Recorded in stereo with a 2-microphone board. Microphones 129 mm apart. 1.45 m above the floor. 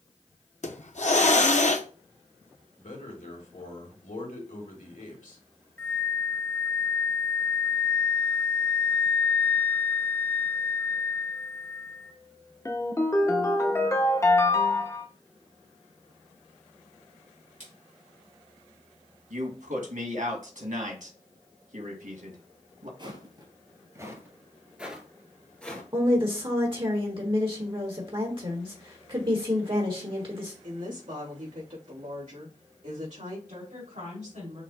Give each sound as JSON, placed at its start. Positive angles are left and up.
{"t": 0.6, "sound": "a hiss", "side_deg": 65, "distance_m": 0.6}
{"t": 2.8, "sound": "a man speaking", "side_deg": 80, "distance_m": 1.7}
{"t": 5.8, "sound": "a flute", "side_deg": 20, "distance_m": 1.1}
{"t": 12.7, "sound": "a ringtone", "side_deg": 25, "distance_m": 0.8}
{"t": 17.6, "sound": "a splash", "side_deg": -85, "distance_m": 3.0}
{"t": 19.3, "sound": "a man speaking", "side_deg": -85, "distance_m": 1.9}
{"t": 23.0, "sound": "footsteps", "side_deg": -35, "distance_m": 1.8}
{"t": 25.9, "sound": "a woman speaking", "side_deg": -40, "distance_m": 1.3}
{"t": 30.6, "sound": "a woman speaking", "side_deg": -75, "distance_m": 2.5}
{"t": 33.5, "sound": "a woman speaking", "side_deg": -80, "distance_m": 3.0}